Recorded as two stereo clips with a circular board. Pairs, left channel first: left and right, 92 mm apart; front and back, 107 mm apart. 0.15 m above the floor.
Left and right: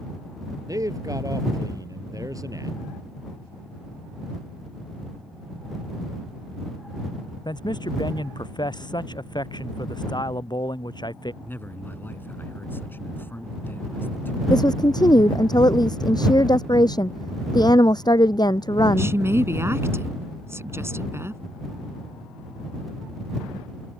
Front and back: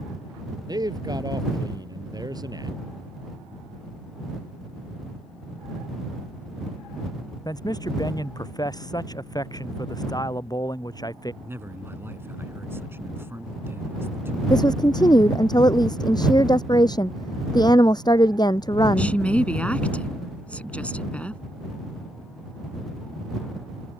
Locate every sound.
0.7 s a man speaking: 135° right
7.5 s a man speaking: 50° left
11.4 s a man speaking: 135° left
14.5 s a woman speaking: 50° left
19.0 s a woman speaking: 65° right